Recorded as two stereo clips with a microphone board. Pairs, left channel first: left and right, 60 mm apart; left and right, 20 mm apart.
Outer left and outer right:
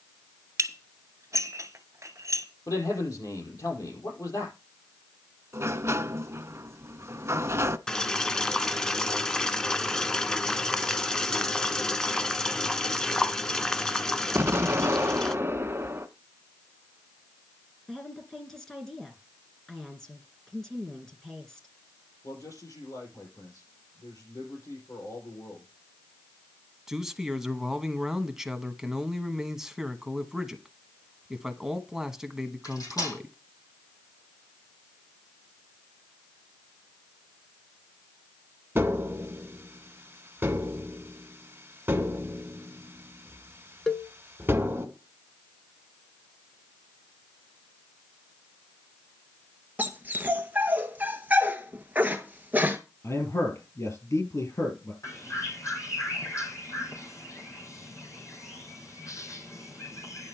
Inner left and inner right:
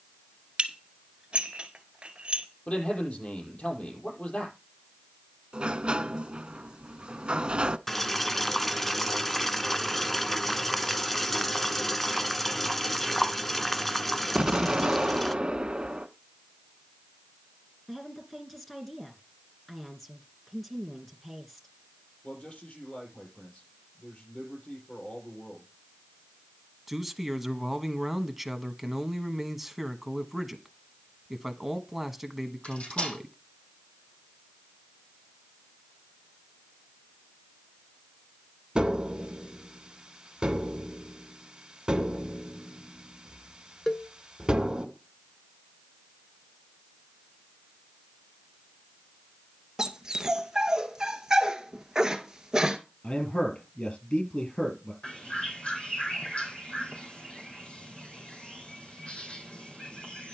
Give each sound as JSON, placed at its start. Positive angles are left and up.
{"t": 0.6, "sound": "dishes clattering", "side_deg": -55, "distance_m": 1.6}
{"t": 2.7, "sound": "a man speaking", "side_deg": 75, "distance_m": 5.0}
{"t": 5.5, "sound": "a sliding door", "side_deg": -55, "distance_m": 0.5}
{"t": 7.9, "sound": "boiling", "side_deg": 10, "distance_m": 0.7}
{"t": 14.3, "sound": "an explosion", "side_deg": -45, "distance_m": 1.1}
{"t": 17.9, "sound": "a woman speaking", "side_deg": 10, "distance_m": 2.5}
{"t": 22.2, "sound": "a man speaking", "side_deg": 75, "distance_m": 6.0}
{"t": 26.9, "sound": "a man speaking", "side_deg": -5, "distance_m": 1.0}
{"t": 32.6, "sound": "cutlery clinking", "side_deg": 80, "distance_m": 4.0}
{"t": 38.8, "sound": "tapping", "side_deg": -35, "distance_m": 1.6}
{"t": 43.9, "sound": "a cowbell", "side_deg": 10, "distance_m": 0.7}
{"t": 49.8, "sound": "a dog barking", "side_deg": -25, "distance_m": 1.3}
{"t": 53.0, "sound": "a man speaking", "side_deg": 55, "distance_m": 3.5}
{"t": 55.0, "sound": "a bird", "side_deg": 60, "distance_m": 2.5}